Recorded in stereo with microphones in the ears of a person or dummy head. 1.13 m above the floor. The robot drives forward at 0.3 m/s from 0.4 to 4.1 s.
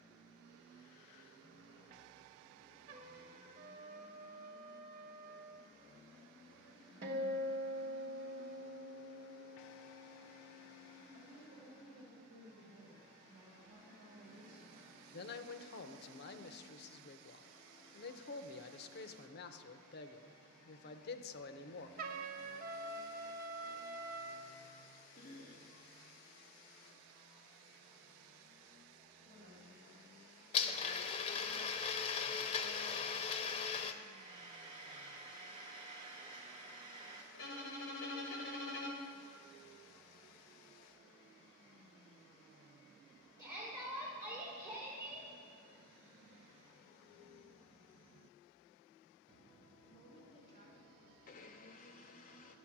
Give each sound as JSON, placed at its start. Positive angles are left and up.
{"t": 2.9, "sound": "a trumpet", "side_deg": -40, "distance_m": 1.3}
{"t": 7.0, "sound": "a guitar", "side_deg": -50, "distance_m": 1.3}
{"t": 11.1, "sound": "a woman speaking", "side_deg": -40, "distance_m": 2.0}
{"t": 15.1, "sound": "a man speaking", "side_deg": 50, "distance_m": 0.6}
{"t": 22.0, "sound": "a trumpet", "side_deg": -40, "distance_m": 0.5}
{"t": 25.1, "sound": "a cough", "side_deg": 50, "distance_m": 1.5}
{"t": 29.2, "sound": "a woman speaking", "side_deg": 35, "distance_m": 4.0}
{"t": 30.5, "sound": "a blender", "side_deg": 30, "distance_m": 0.6}
{"t": 34.0, "sound": "frying", "side_deg": -35, "distance_m": 1.0}
{"t": 37.3, "sound": "a violin", "side_deg": 65, "distance_m": 1.5}
{"t": 43.4, "sound": "a shout", "side_deg": -15, "distance_m": 4.0}
{"t": 49.8, "sound": "a woman speaking", "side_deg": 35, "distance_m": 2.5}
{"t": 51.3, "sound": "a blender", "side_deg": 45, "distance_m": 0.5}